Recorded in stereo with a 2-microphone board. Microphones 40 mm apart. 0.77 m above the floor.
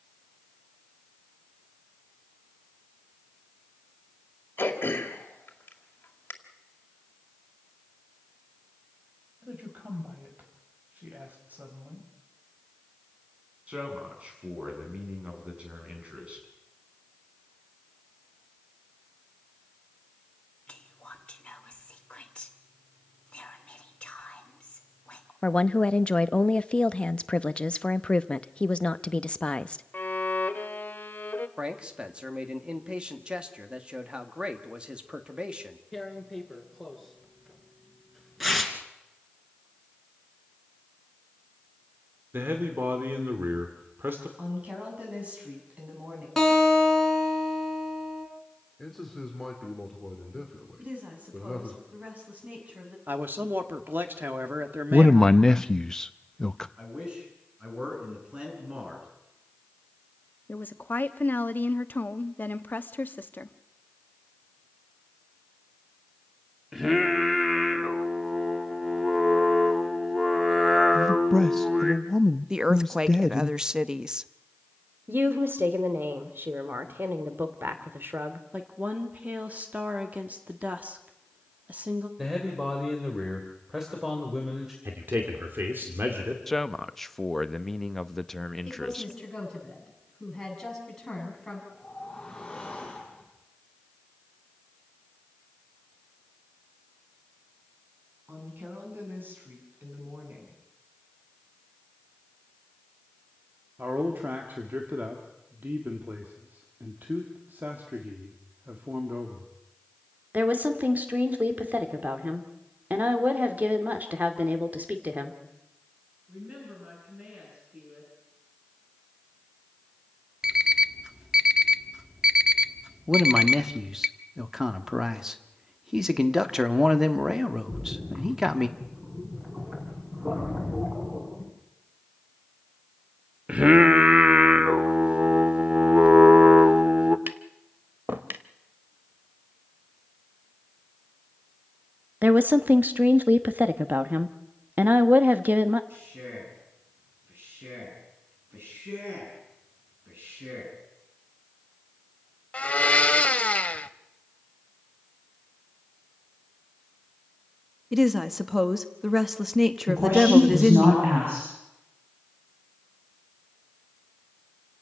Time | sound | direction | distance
4.6 | throat clearing | 65° left (ahead or behind) | 2 m
9.4 | a woman speaking | 50° right (ahead or behind) | 5 m
13.7 | a man speaking | 35° right (ahead or behind) | 6.5 m
20.7 | whispering | 25° left (ahead or behind) | 2.5 m
25.4 | a woman speaking | 25° left (ahead or behind) | 0.6 m
29.9 | a violin | 55° left (ahead or behind) | 1.1 m
31.6 | a man speaking | 30° right (ahead or behind) | 1.8 m
35.9 | tearing paper | 5° right (ahead or behind) | 2.5 m
42.3 | a man speaking | 65° right (ahead or behind) | 2 m
44.4 | a woman speaking | 35° right (ahead or behind) | 7 m
46.4 | a guitar | 10° left (ahead or behind) | 4 m
48.8 | a man speaking | centre (ahead or behind) | 3 m
50.8 | a woman speaking | 40° right (ahead or behind) | 6 m
53.1 | a man speaking | 65° right (ahead or behind) | 1.7 m
54.9 | a man speaking | 10° left (ahead or behind) | 0.6 m
56.8 | a man speaking | 25° right (ahead or behind) | 7 m
60.5 | a woman speaking | 50° left (ahead or behind) | 1.0 m
66.7 | singing | 5° right (ahead or behind) | 1.8 m
70.9 | a man speaking | 5° left (ahead or behind) | 0.5 m
72.5 | a woman speaking | 20° right (ahead or behind) | 0.6 m
75.1 | a woman speaking | 70° right (ahead or behind) | 1.9 m
78.5 | a woman speaking | 40° right (ahead or behind) | 1.7 m
82.2 | a man speaking | 10° right (ahead or behind) | 3 m
84.8 | a man speaking | 65° right (ahead or behind) | 2.5 m
86.5 | a man speaking | 5° left (ahead or behind) | 0.7 m
88.7 | a woman speaking | 10° left (ahead or behind) | 7.5 m
91.7 | a whoosh | 15° left (ahead or behind) | 5.5 m
98.3 | a woman speaking | 60° right (ahead or behind) | 6 m
103.8 | a man speaking | 60° right (ahead or behind) | 2 m
110.3 | a woman speaking | 45° right (ahead or behind) | 2.5 m
116.3 | a woman speaking | 30° right (ahead or behind) | 10 m
120.4 | an alarm clock | 20° right (ahead or behind) | 0.8 m
123.1 | a man speaking | 15° right (ahead or behind) | 1.2 m
127.7 | a splash | 30° right (ahead or behind) | 4 m
133.5 | singing | 30° right (ahead or behind) | 0.9 m
137.3 | tapping | 60° right (ahead or behind) | 0.8 m
142.2 | a woman speaking | 55° right (ahead or behind) | 1.0 m
145.9 | a man speaking | 75° right (ahead or behind) | 9.5 m
152.5 | a blender | 40° left (ahead or behind) | 0.6 m
157.9 | a woman speaking | 5° right (ahead or behind) | 1.2 m
159.9 | a woman speaking | 75° right (ahead or behind) | 6.5 m